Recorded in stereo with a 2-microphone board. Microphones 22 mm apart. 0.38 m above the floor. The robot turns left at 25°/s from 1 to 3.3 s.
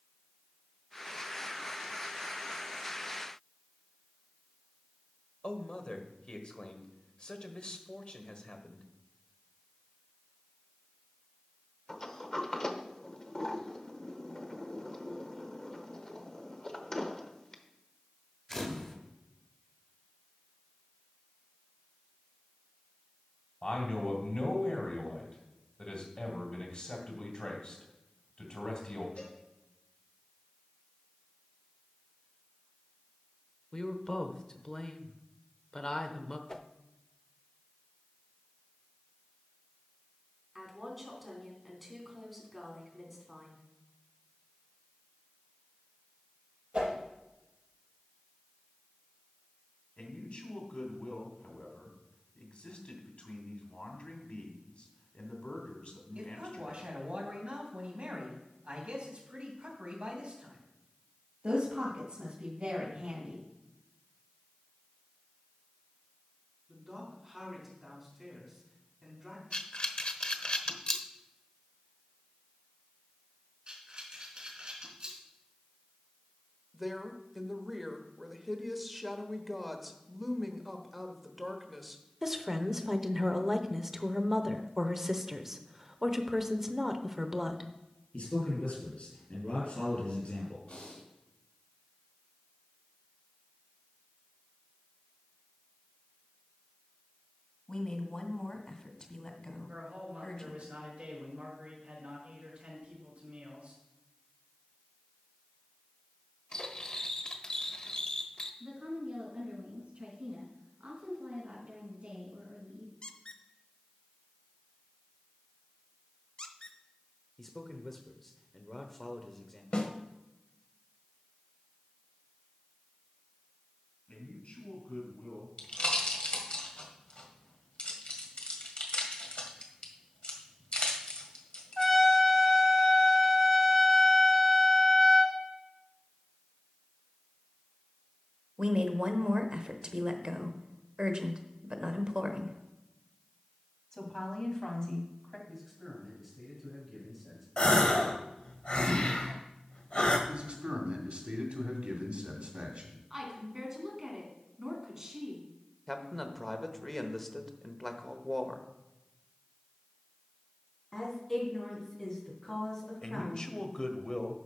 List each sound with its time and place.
5.4 s a man speaking: 45° left (ahead or behind), 1.2 m
11.9 s a sliding door: 25° left (ahead or behind), 0.9 m
18.5 s a camera shutter: 25° left (ahead or behind), 1.4 m
23.6 s a man speaking: 50° left (ahead or behind), 2.5 m
29.2 s a cowbell: 75° left (ahead or behind), 5.5 m
33.7 s a woman speaking: 30° left (ahead or behind), 0.9 m
36.5 s a whoosh: 25° left (ahead or behind), 0.5 m
40.5 s a woman speaking: 5° right (ahead or behind), 3 m
46.7 s a whoosh: 55° right (ahead or behind), 5.5 m
50.0 s a man speaking: 65° left (ahead or behind), 2.5 m
56.1 s a man speaking: 60° right (ahead or behind), 3 m
61.4 s a woman speaking: 60° right (ahead or behind), 2.5 m
66.7 s a man speaking: 15° right (ahead or behind), 3 m
69.5 s breathing: 50° left (ahead or behind), 0.9 m
73.7 s breathing: 45° right (ahead or behind), 4 m
76.7 s a woman speaking: centre (ahead or behind), 1.1 m
82.2 s a woman speaking: 20° right (ahead or behind), 0.8 m
88.1 s a man speaking: 70° left (ahead or behind), 4.5 m
90.7 s breathing: 70° left (ahead or behind), 4 m
97.7 s a woman speaking: 40° left (ahead or behind), 1.8 m
99.7 s a man speaking: 70° right (ahead or behind), 5 m
106.5 s cutlery clinking: 40° left (ahead or behind), 1.0 m
108.6 s a woman speaking: 70° right (ahead or behind), 3.5 m
113.0 s a squeak: 45° left (ahead or behind), 0.8 m
117.4 s a man speaking: 10° left (ahead or behind), 0.9 m
119.7 s a snare drum: 60° left (ahead or behind), 1.4 m
124.1 s a man speaking: 70° left (ahead or behind), 4 m
125.6 s a pop: 55° left (ahead or behind), 2.0 m
131.8 s a trumpet: 15° left (ahead or behind), 1.2 m
138.6 s a woman speaking: 40° right (ahead or behind), 1.1 m
143.9 s a woman speaking: 25° left (ahead or behind), 2.5 m
145.5 s a man speaking: 10° right (ahead or behind), 2.5 m
147.6 s a gasp: 55° left (ahead or behind), 1.4 m
150.3 s a man speaking: 65° right (ahead or behind), 2.5 m
153.1 s a woman speaking: 25° right (ahead or behind), 3.5 m
155.9 s a man speaking: 10° left (ahead or behind), 1.0 m
160.9 s a woman speaking: 25° left (ahead or behind), 2.5 m
163.0 s a man speaking: 35° left (ahead or behind), 1.3 m